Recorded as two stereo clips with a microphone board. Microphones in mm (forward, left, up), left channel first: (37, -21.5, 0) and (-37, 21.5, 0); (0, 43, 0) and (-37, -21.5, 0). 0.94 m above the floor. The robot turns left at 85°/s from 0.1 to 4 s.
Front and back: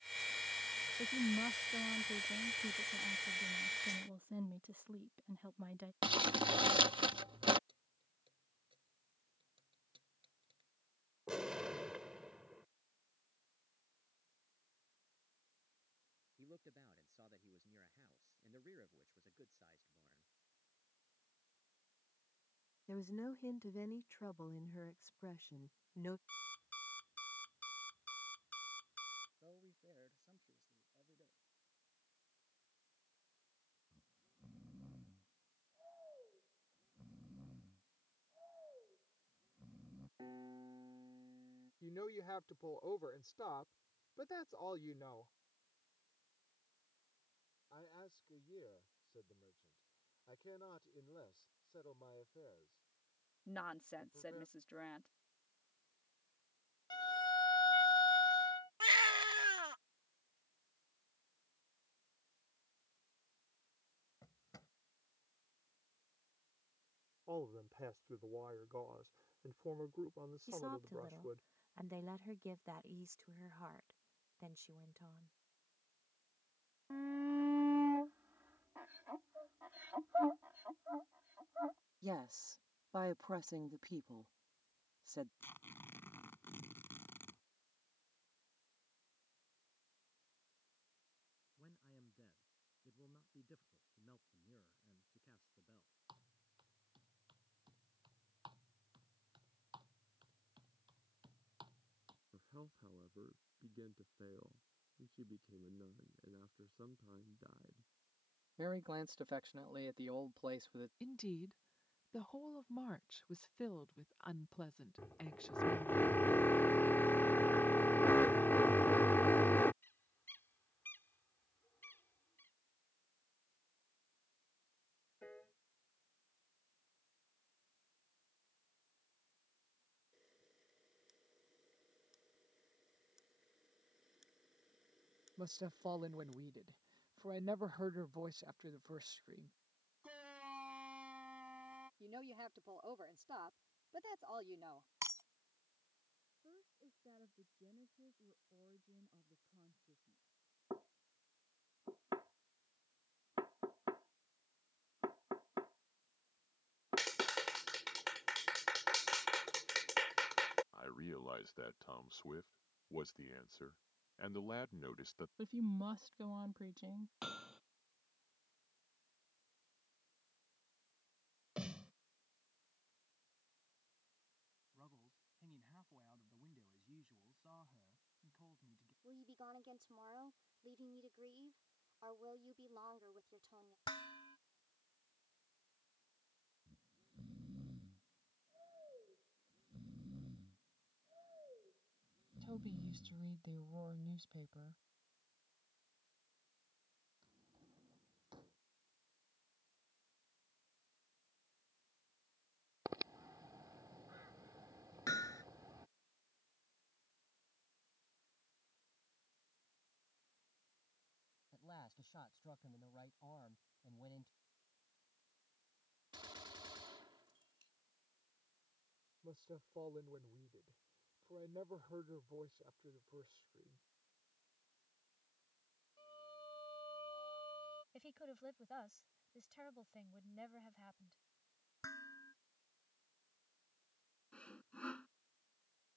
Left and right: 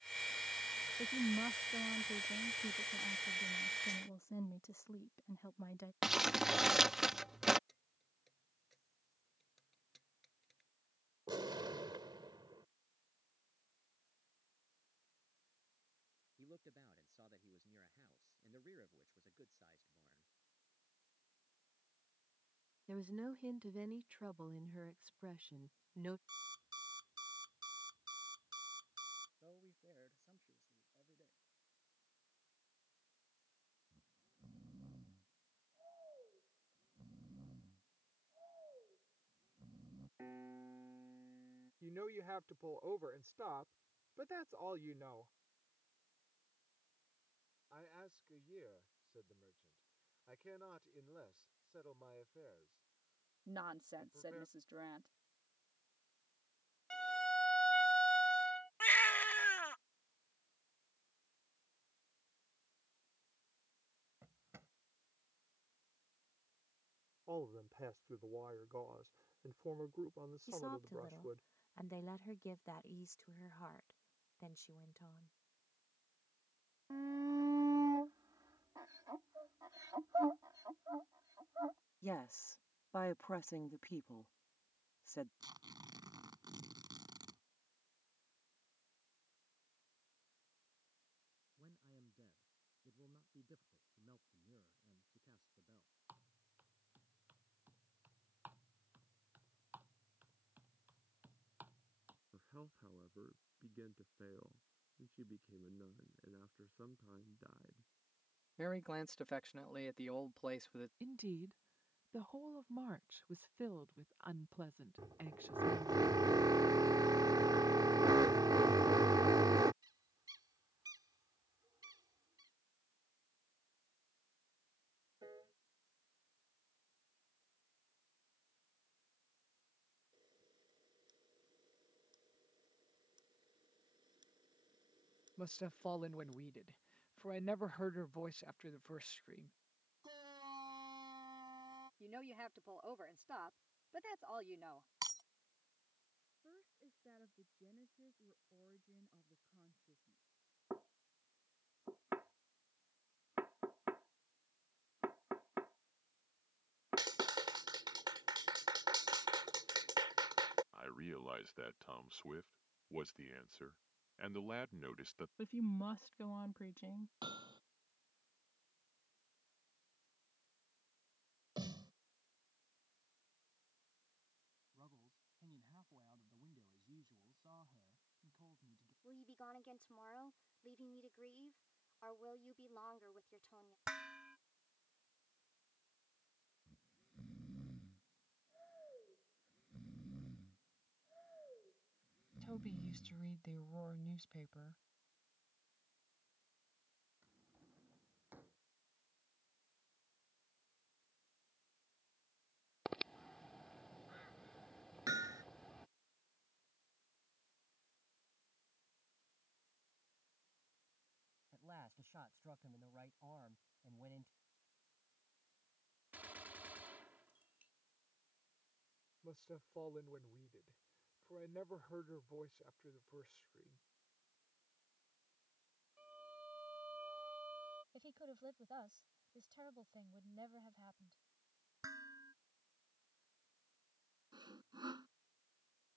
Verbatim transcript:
If you must go on taping, keep it till after dinner, then it will send me to sleep and help my digestion. He looked about and saw that he was near a house, in the rear of which was a good-sized barn. There was no hint of any trouble in her expression, no... Though we fared sumptuously every day. You know you have to pull over and stop, but that's all you know. I ask a year, said the merchant. I cannot, in less, settle my affairs. Nonsense, said Missus Durant. All of them pass through the wire gauze and form a group on the summit he of the brushwood. A little, and they let her give that ease to her heart. Then she went on. Yes, by oppressing the people, said... When I am dead, it will not be difficult to melt the mirror and to cast the bell. Her health, however, began to fail, and she became a nun, and after some time died. Mary glanced affectionately at the old place with it. Indeed, the whole of March was filled with unpleasant, anxious moments. Must have fallen when we did, for I never heard her voice after the first scream. You know you have to pull over and stop, but that's all you know. First is that of the genesis or origin of the consciousness. I realized that Tom Swift was the answer, and the lad noticed that... But if you must go on preaching... Ruggles, hanging halfway out of the window as usual, saw her and called me to get... Will you be gone again tomorrow, leaving me to grieve? Or will you be longer with your Tonya? Toby used to read the Aurora newspaper. At last, a shot struck him in the right arm and went into... Must have fallen when we did, for I never heard her voice after the first scream. If he could have lived with us, this terrible thing would never have happened.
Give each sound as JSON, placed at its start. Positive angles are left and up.
{"t": 1.0, "sound": "a woman speaking", "azimuth_deg": -15}
{"t": 6.0, "sound": "crumpling", "azimuth_deg": 155}
{"t": 7.7, "sound": "keys jangling", "azimuth_deg": 150}
{"t": 11.3, "sound": "an explosion", "azimuth_deg": -130}
{"t": 16.4, "sound": "a man speaking", "azimuth_deg": -160}
{"t": 22.9, "sound": "a woman speaking", "azimuth_deg": -60}
{"t": 26.3, "sound": "an alarm clock", "azimuth_deg": -100}
{"t": 29.4, "sound": "a man speaking", "azimuth_deg": -170}
{"t": 33.9, "sound": "snoring", "azimuth_deg": -135}
{"t": 40.2, "sound": "a piano", "azimuth_deg": 180}
{"t": 41.8, "sound": "a woman speaking", "azimuth_deg": -70}
{"t": 47.7, "sound": "a man speaking", "azimuth_deg": -45}
{"t": 53.5, "sound": "a woman speaking", "azimuth_deg": -105}
{"t": 56.9, "sound": "a violin", "azimuth_deg": -20}
{"t": 58.8, "sound": "a baby crying", "azimuth_deg": 125}
{"t": 64.2, "sound": "a drawer", "azimuth_deg": -70}
{"t": 67.3, "sound": "a man speaking", "azimuth_deg": -160}
{"t": 70.5, "sound": "a woman speaking", "azimuth_deg": 100}
{"t": 76.9, "sound": "a shout", "azimuth_deg": -150}
{"t": 82.0, "sound": "a woman speaking", "azimuth_deg": 115}
{"t": 85.4, "sound": "tearing paper", "azimuth_deg": -95}
{"t": 91.6, "sound": "a man speaking", "azimuth_deg": -105}
{"t": 96.1, "sound": "typing on a keyboard", "azimuth_deg": 175}
{"t": 102.3, "sound": "a man speaking", "azimuth_deg": 175}
{"t": 108.6, "sound": "a man speaking", "azimuth_deg": 140}
{"t": 111.0, "sound": "a woman speaking", "azimuth_deg": -95}
{"t": 115.0, "sound": "a drill", "azimuth_deg": -95}
{"t": 119.8, "sound": "a bird", "azimuth_deg": -95}
{"t": 125.2, "sound": "a piano", "azimuth_deg": -105}
{"t": 130.1, "sound": "a camera shutter", "azimuth_deg": -125}
{"t": 135.4, "sound": "a man speaking", "azimuth_deg": 135}
{"t": 140.0, "sound": "a shout", "azimuth_deg": -135}
{"t": 142.0, "sound": "a woman speaking", "azimuth_deg": 170}
{"t": 145.0, "sound": "breaking glass", "azimuth_deg": -155}
{"t": 146.4, "sound": "a woman speaking", "azimuth_deg": 170}
{"t": 150.7, "sound": "knocking", "azimuth_deg": 180}
{"t": 157.0, "sound": "a clap", "azimuth_deg": -120}
{"t": 160.7, "sound": "a man speaking", "azimuth_deg": -45}
{"t": 165.4, "sound": "a woman speaking", "azimuth_deg": 120}
{"t": 167.2, "sound": "hammering", "azimuth_deg": -125}
{"t": 171.6, "sound": "a snare drum", "azimuth_deg": -130}
{"t": 174.7, "sound": "a man speaking", "azimuth_deg": -130}
{"t": 179.0, "sound": "a woman speaking", "azimuth_deg": 130}
{"t": 183.9, "sound": "dishes clattering", "azimuth_deg": -40}
{"t": 186.7, "sound": "snoring", "azimuth_deg": 140}
{"t": 192.4, "sound": "a woman speaking", "azimuth_deg": 140}
{"t": 197.2, "sound": "a drawer", "azimuth_deg": 175}
{"t": 202.8, "sound": "breathing", "azimuth_deg": 140}
{"t": 205.1, "sound": "hammering", "azimuth_deg": -80}
{"t": 211.5, "sound": "a man speaking", "azimuth_deg": -65}
{"t": 216.1, "sound": "a gunshot", "azimuth_deg": 175}
{"t": 219.2, "sound": "a man speaking", "azimuth_deg": 140}
{"t": 226.0, "sound": "a violin", "azimuth_deg": -50}
{"t": 227.9, "sound": "a woman speaking", "azimuth_deg": -125}
{"t": 231.8, "sound": "dishes clattering", "azimuth_deg": -80}
{"t": 234.3, "sound": "sawing", "azimuth_deg": -105}